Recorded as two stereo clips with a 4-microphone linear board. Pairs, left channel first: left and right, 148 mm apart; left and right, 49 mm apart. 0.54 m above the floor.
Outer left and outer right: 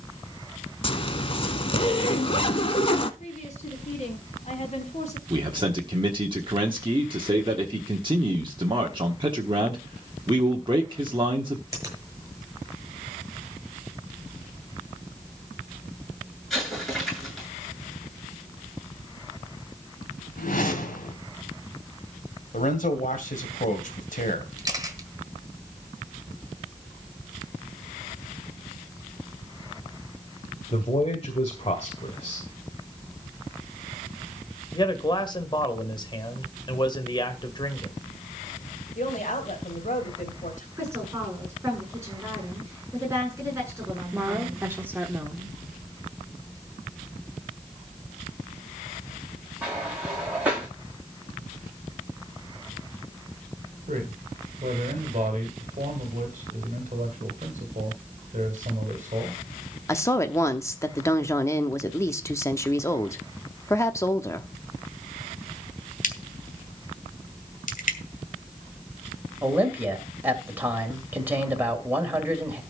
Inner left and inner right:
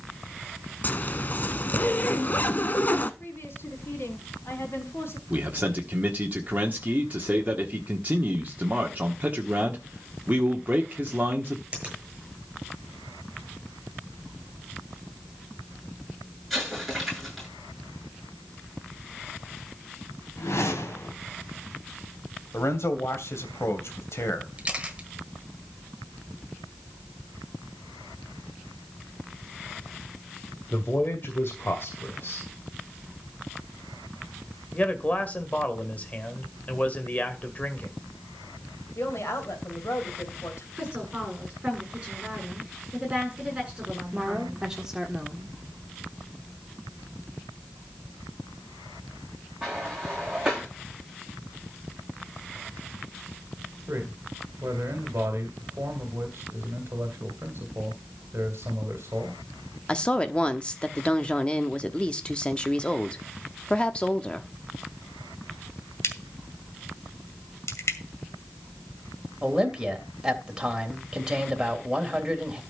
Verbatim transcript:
We have sent a committee to Kerensky to say that if he continues to march on Petrograd, we will break his lines of... Lorenzo watched his approach with terror. The voyage was prosperous. He had a glass and bottle in his hand and was in the act of drinking. The only outlet from the road was the porch. Crystal followed from the kitchen garden with a basket of vegetables on the Tomorrow I shall start mowing. Three. Whether in the body, the form of which is an intellectual principle, there is some other soul. I saw at once that the Donjon Inn was at least two centuries old, perhaps older. Olympia, at the time, contained about one hundred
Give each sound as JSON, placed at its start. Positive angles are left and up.
{"t": 0.8, "sound": "a zipper", "side_deg": 40, "distance_m": 0.8}
{"t": 3.2, "sound": "a woman speaking", "side_deg": 50, "distance_m": 3.5}
{"t": 5.3, "sound": "a man speaking", "side_deg": -35, "distance_m": 1.3}
{"t": 11.7, "sound": "a finger snap", "side_deg": -20, "distance_m": 8.0}
{"t": 16.5, "sound": "an explosion", "side_deg": 0, "distance_m": 9.5}
{"t": 20.4, "sound": "a whoosh", "side_deg": 70, "distance_m": 2.0}
{"t": 22.5, "sound": "a man speaking", "side_deg": 60, "distance_m": 2.5}
{"t": 24.6, "sound": "a camera shutter", "side_deg": -25, "distance_m": 1.3}
{"t": 30.7, "sound": "a man speaking", "side_deg": 40, "distance_m": 2.5}
{"t": 34.7, "sound": "a man speaking", "side_deg": 30, "distance_m": 1.9}
{"t": 39.0, "sound": "a woman speaking", "side_deg": 60, "distance_m": 3.0}
{"t": 40.8, "sound": "a woman speaking", "side_deg": -20, "distance_m": 7.5}
{"t": 44.1, "sound": "a woman speaking", "side_deg": -15, "distance_m": 1.4}
{"t": 49.6, "sound": "a sliding door", "side_deg": -10, "distance_m": 9.0}
{"t": 53.9, "sound": "a man speaking", "side_deg": -60, "distance_m": 2.0}
{"t": 59.9, "sound": "a woman speaking", "side_deg": 20, "distance_m": 0.9}
{"t": 66.0, "sound": "a crack", "side_deg": 65, "distance_m": 2.0}
{"t": 69.4, "sound": "a man speaking", "side_deg": -10, "distance_m": 2.0}